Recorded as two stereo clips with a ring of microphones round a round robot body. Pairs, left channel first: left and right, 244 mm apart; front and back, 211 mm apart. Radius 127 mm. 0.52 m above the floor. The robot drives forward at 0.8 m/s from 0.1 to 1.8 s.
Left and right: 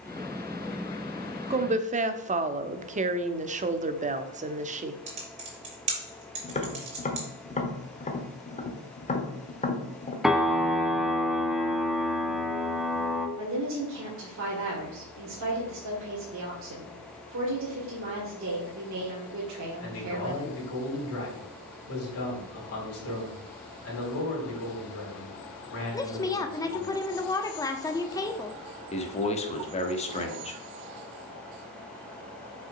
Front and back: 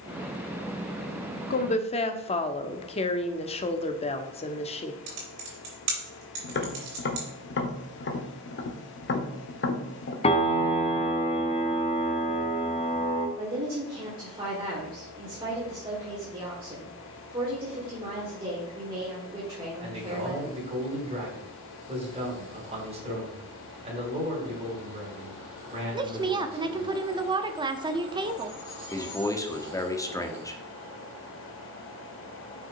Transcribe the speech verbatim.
Combeferre followed, carrying the shoulder belts and the sheep. The limousine camped to five hours, in spite of the slow pace of the oxen. Forty to fifty miles a day could be made on a good trail. And the god, the golden dragon, was dumb upon his throne, and the lord of the golden dragon ran. Lift me up, and I can put him in the water glass on your table. His voice was very strange.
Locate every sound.
1.5 s a woman speaking: 30° right, 0.9 m; by 5.0 s 45° right, 0.8 m
5.1 s typing on a keyboard: 155° right, 3 m
6.4 s tapping: 30° left, 1.3 m
10.2 s a piano: 5° right, 1.1 m
13.4 s a woman speaking: 115° right, 2.0 m
19.8 s a man speaking: 120° left, 3 m
25.9 s a woman speaking: 145° left, 0.7 m
28.9 s a man speaking: 60° left, 1.2 m